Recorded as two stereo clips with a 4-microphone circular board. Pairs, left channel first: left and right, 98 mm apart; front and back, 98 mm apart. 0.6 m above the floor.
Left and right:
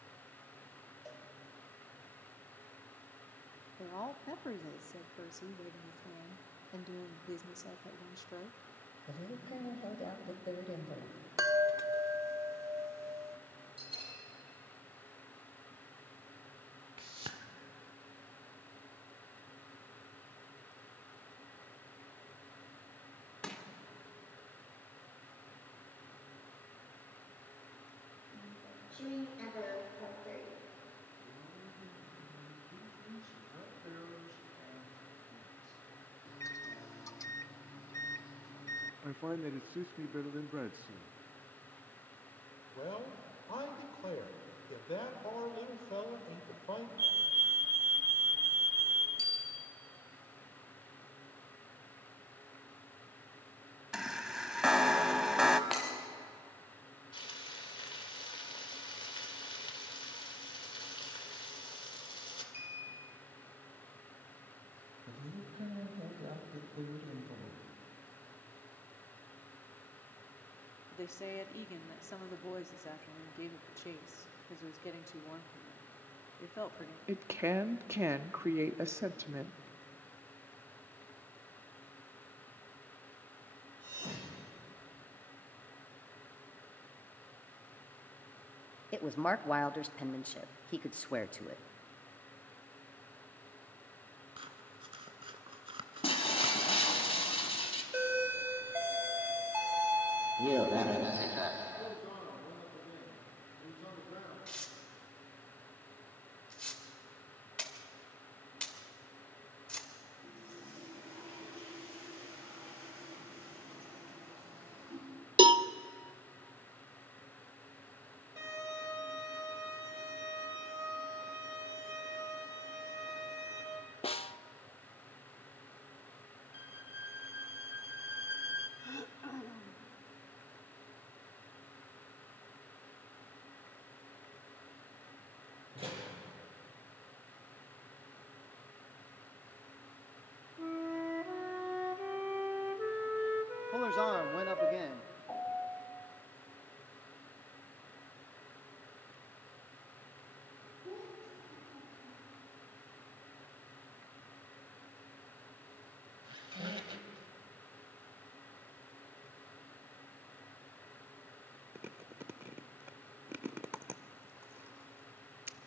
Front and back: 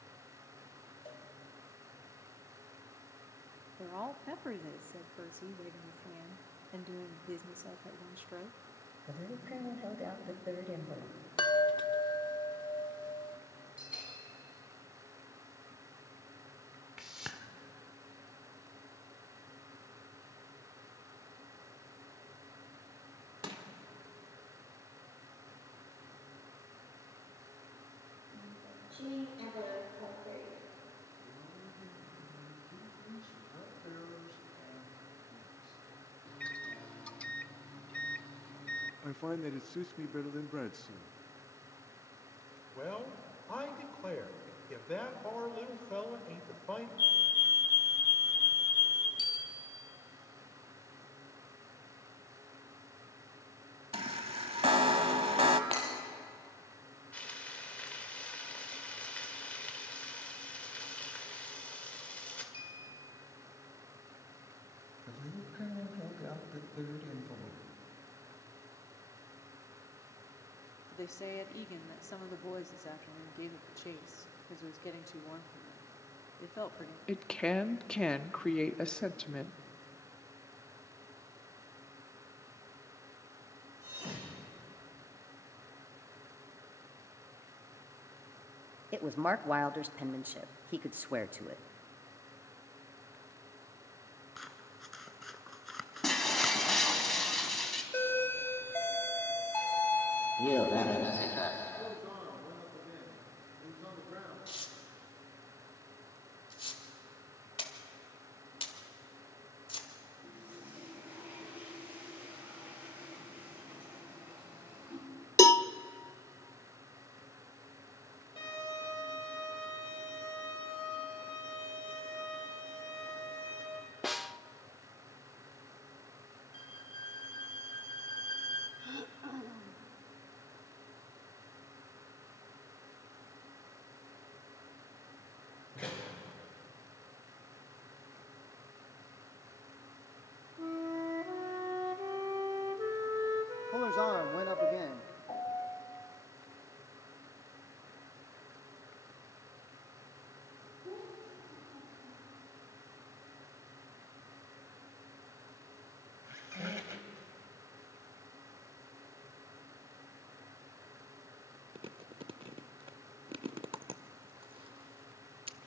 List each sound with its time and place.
1.1 s a cowbell: straight ahead, 2.5 m
3.8 s a woman speaking: 115° left, 0.8 m
9.1 s a woman speaking: 110° left, 2.5 m
11.4 s a chime: 35° right, 0.5 m
13.8 s a bell: 100° right, 6 m
17.0 s a whoosh: 95° right, 1.3 m
23.4 s crushing: 170° left, 2 m
28.3 s chewing: 165° left, 4.5 m
31.2 s a woman speaking: 115° right, 8 m
32.7 s a man speaking: 40° right, 3.5 m
36.2 s a microwave: 65° left, 0.5 m
39.0 s a man speaking: 70° right, 0.5 m
42.7 s a man speaking: 80° left, 2 m
47.0 s a fire alarm: 45° right, 3 m
49.2 s a bicycle bell: 140° right, 3.5 m
53.9 s a chime: 175° right, 1.1 m
55.7 s breaking glass: straight behind, 5.5 m
57.1 s frying: 75° left, 2 m
62.5 s a clink: 20° right, 3.5 m
65.1 s a woman speaking: 90° right, 3 m
70.9 s a woman speaking: 40° left, 1.0 m
77.1 s a woman speaking: 70° right, 0.7 m
83.8 s a thud: 125° right, 7.5 m
88.9 s a woman speaking: 140° left, 0.6 m
94.4 s scissors: 90° right, 1.1 m
96.0 s breaking glass: 85° left, 2.5 m
97.9 s a doorbell: 45° right, 1.1 m
101.8 s a man speaking: 115° left, 7.5 m
104.5 s tearing paper: 10° left, 2 m
110.2 s a toilet flushing: 110° right, 7.5 m
115.4 s a cowbell: 55° right, 0.5 m
118.4 s a violin: 35° right, 7.5 m
124.0 s a snare drum: 90° left, 0.5 m
126.5 s a violin: 25° right, 1.0 m
128.8 s throat clearing: 145° left, 0.9 m
135.8 s a door slam: 75° right, 7 m
140.6 s a flute: 155° right, 1.6 m
143.7 s a man speaking: 5° left, 0.7 m
145.3 s a piano: 20° left, 3.5 m
150.8 s a child speaking: 145° right, 9.5 m
156.2 s a squeak: 120° right, 1.6 m
161.8 s chewing: 155° right, 0.5 m